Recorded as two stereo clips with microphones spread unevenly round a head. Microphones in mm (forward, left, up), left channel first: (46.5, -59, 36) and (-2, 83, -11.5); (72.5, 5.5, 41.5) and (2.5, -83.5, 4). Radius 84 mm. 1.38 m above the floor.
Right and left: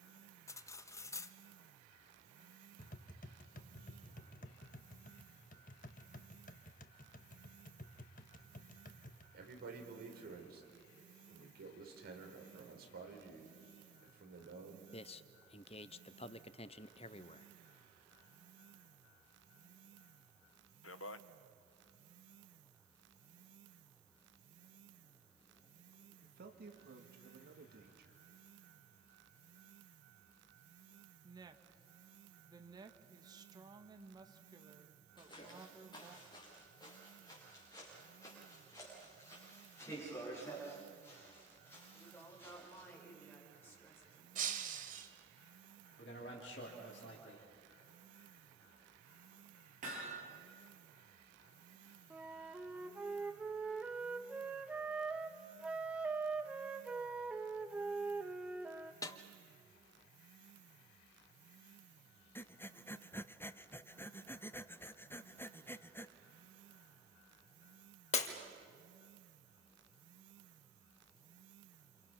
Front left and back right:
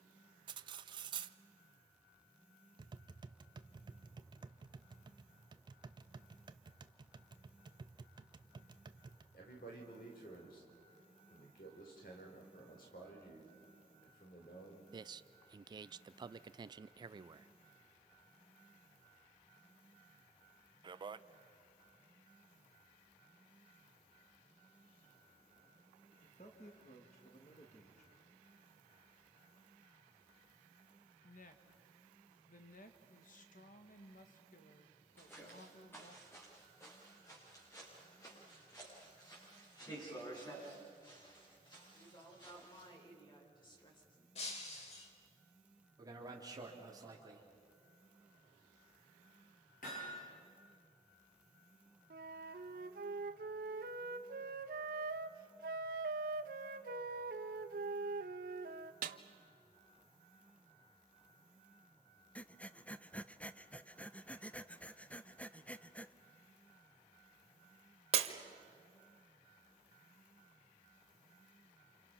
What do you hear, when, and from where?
0.5 s cutlery clinking: 75° right, 0.6 m
2.8 s tapping: 70° right, 0.9 m
9.3 s a man speaking: 85° left, 4.5 m
14.9 s a man speaking: 135° right, 0.7 m
20.8 s a man speaking: 85° right, 1.1 m
26.2 s a man speaking: 105° left, 2.5 m
31.2 s a woman speaking: 45° left, 1.9 m
35.2 s footsteps: 15° right, 6.5 m; by 42.9 s 5° left, 11.5 m
41.9 s a woman speaking: 5° left, 5.5 m
44.4 s breaking glass: 70° left, 2 m
46.0 s a man speaking: 70° right, 3.5 m
49.8 s hammering: 70° left, 8.5 m
52.1 s a flute: 160° right, 0.8 m
59.0 s a snare drum: 135° right, 0.9 m
62.4 s breathing: 10° right, 0.5 m
68.1 s breaking glass: 95° right, 1.7 m